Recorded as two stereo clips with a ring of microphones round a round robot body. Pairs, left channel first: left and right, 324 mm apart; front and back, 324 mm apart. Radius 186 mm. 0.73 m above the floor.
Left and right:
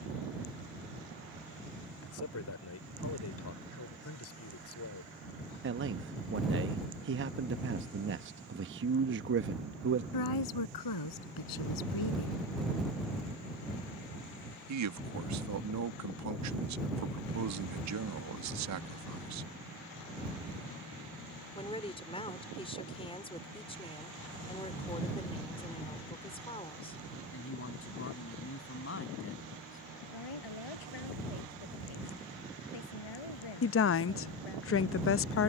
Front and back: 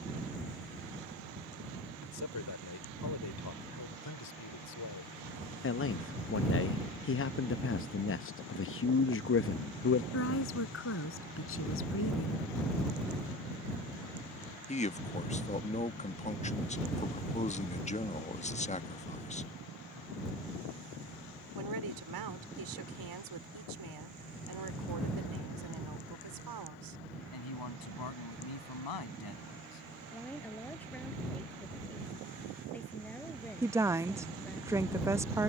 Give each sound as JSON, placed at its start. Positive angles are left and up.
{"t": 2.0, "sound": "a man speaking", "azimuth_deg": 40}
{"t": 5.6, "sound": "a man speaking", "azimuth_deg": -45}
{"t": 10.1, "sound": "a woman speaking", "azimuth_deg": 55}
{"t": 14.7, "sound": "a man speaking", "azimuth_deg": -65}
{"t": 21.6, "sound": "a woman speaking", "azimuth_deg": 165}
{"t": 27.3, "sound": "a man speaking", "azimuth_deg": 30}
{"t": 30.1, "sound": "a woman speaking", "azimuth_deg": 85}
{"t": 33.6, "sound": "a woman speaking", "azimuth_deg": 105}